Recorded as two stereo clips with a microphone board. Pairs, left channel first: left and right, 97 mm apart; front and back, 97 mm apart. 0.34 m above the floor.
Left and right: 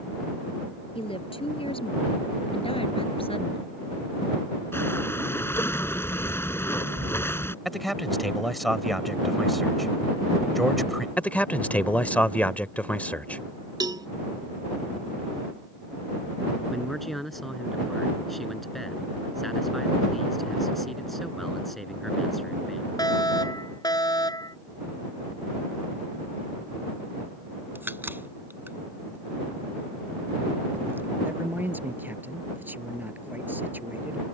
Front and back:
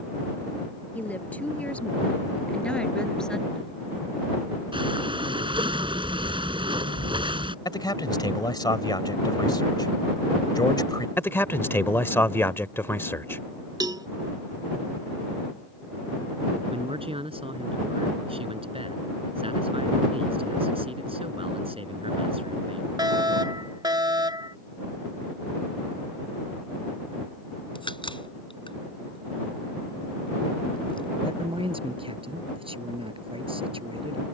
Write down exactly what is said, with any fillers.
He lived two years more and died rather suddenly. At the captain's table, I saw the object of my search. George Pre- At the captain's table, I saw the object of my search. When Morgiana saw him depart, she went to bed, satisfied and pleased to have succeeded so well in saving her master and maid. That reminds me, Captain, that you are not quite situated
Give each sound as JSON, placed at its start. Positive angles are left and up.
{"t": 0.9, "sound": "a woman speaking", "azimuth_deg": 75}
{"t": 4.7, "sound": "breathing", "azimuth_deg": 155}
{"t": 7.7, "sound": "a man speaking", "azimuth_deg": 0}
{"t": 11.2, "sound": "a man speaking", "azimuth_deg": 30}
{"t": 13.8, "sound": "a cowbell", "azimuth_deg": -135}
{"t": 16.7, "sound": "a man speaking", "azimuth_deg": 180}
{"t": 23.0, "sound": "a fire alarm", "azimuth_deg": 135}
{"t": 27.8, "sound": "a crack", "azimuth_deg": -25}
{"t": 31.2, "sound": "a man speaking", "azimuth_deg": -160}